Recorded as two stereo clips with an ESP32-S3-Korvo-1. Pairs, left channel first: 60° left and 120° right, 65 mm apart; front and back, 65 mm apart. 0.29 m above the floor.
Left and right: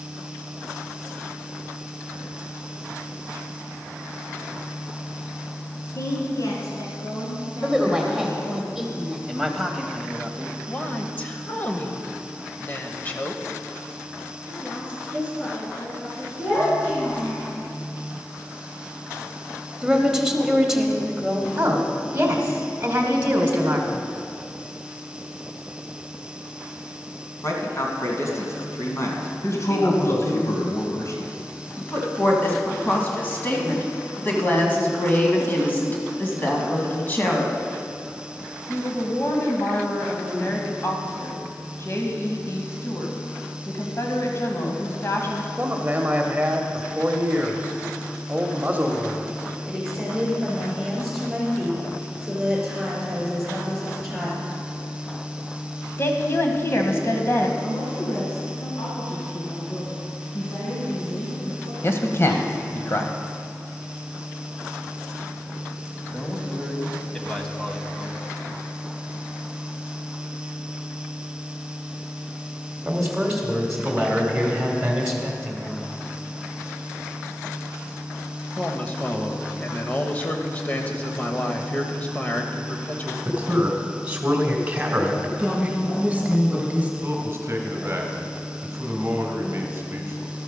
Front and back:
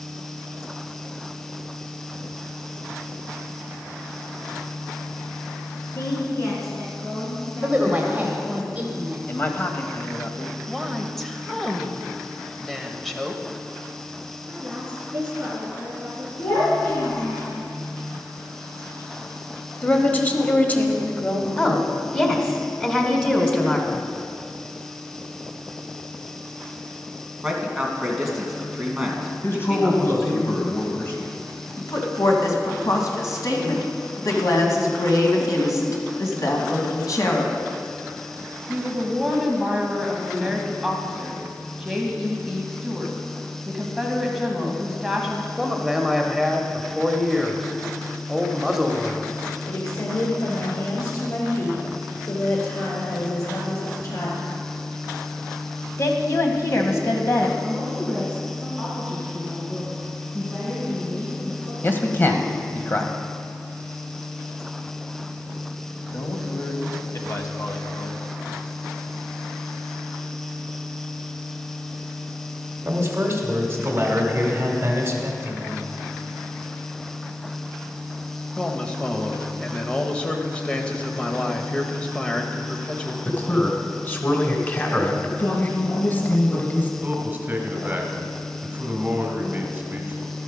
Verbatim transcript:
The little white hen was eating it. In my pocket, why, Tommy? Dan choke. The repetition irritated the girl. Oh, yes. And how do you do, Mister Marple? Striking out for a distance of three miles. His trouble with a fever and workers. Put forth this preposterous statement. The glance as grave and innocent as that of a little cherub. He was a warm admirer of the American officer, J E B Stuart, the Confederate general whose fashion. Some of them I have had for four years. Old muzzle loaders. It extended from my hands to my feet, so that at times I was as young as a child. Dick, you and Peter must go to bed. Yes, we can, he cried. From his first words, the latter appeared to have been expecting him. Calmness followed, and then all the circumstances of my life here conspired to perpetuate. The clerk, swirling a cataract. Tommy almost seemed like his thought was taken aback, and for the moment remained speechless.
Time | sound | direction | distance
6.0 | a woman speaking | 25° left | 3 m
7.6 | a woman speaking | 165° left | 1.5 m
9.3 | a man speaking | 30° right | 1.2 m
10.7 | a woman speaking | 85° left | 1.1 m
14.5 | a woman speaking | 110° left | 4 m
16.4 | a child speaking | straight ahead | 5 m
19.8 | a woman speaking | 45° right | 1.4 m
21.6 | a woman speaking | 65° right | 1.4 m
27.4 | a man speaking | 95° left | 2 m
29.4 | a man speaking | 40° left | 2 m
31.8 | a woman speaking | straight ahead | 2 m
38.7 | a woman speaking | 95° left | 2 m
45.6 | a man speaking | 95° right | 1.0 m
49.7 | a woman speaking | 30° right | 5.5 m
56.0 | a woman speaking | 20° left | 1.5 m
57.6 | a woman speaking | 75° left | 3 m
61.8 | a man speaking | 35° left | 1.2 m
66.1 | a man speaking | 15° right | 1.5 m
72.8 | a man speaking | 160° left | 1.7 m
78.6 | a man speaking | 45° left | 1.1 m
83.2 | a man speaking | 55° right | 1.8 m
85.4 | a woman speaking | 50° right | 3 m
87.0 | a man speaking | 145° right | 1.5 m